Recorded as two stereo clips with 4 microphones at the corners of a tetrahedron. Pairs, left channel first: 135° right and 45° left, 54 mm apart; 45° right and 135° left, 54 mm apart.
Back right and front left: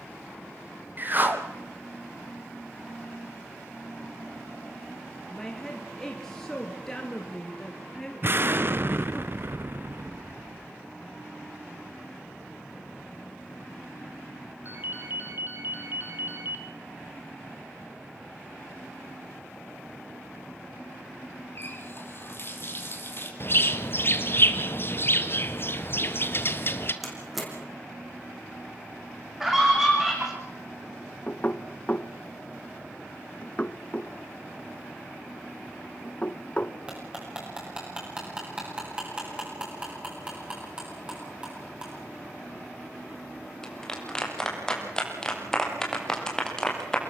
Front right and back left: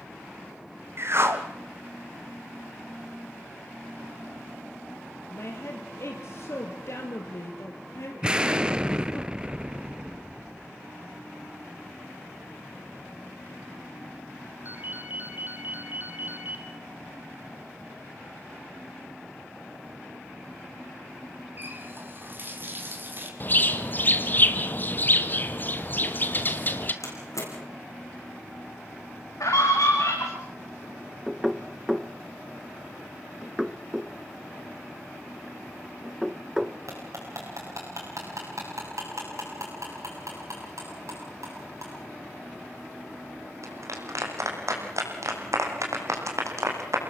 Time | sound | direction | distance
1.0 | a whoosh | 100° left | 2.0 m
5.3 | a woman speaking | 55° right | 2.5 m
8.2 | an explosion | 70° left | 0.8 m
14.7 | a ringtone | 90° left | 3 m
21.6 | a running tap | 175° right | 3.5 m
23.4 | a bird | 95° right | 1.6 m
27.0 | a door slam | 40° right | 5.5 m
29.4 | a scream | 35° right | 7.5 m
31.3 | knocking | 150° right | 0.8 m
36.9 | cutlery clinking | 115° left | 8 m
43.6 | a clap | 150° left | 4 m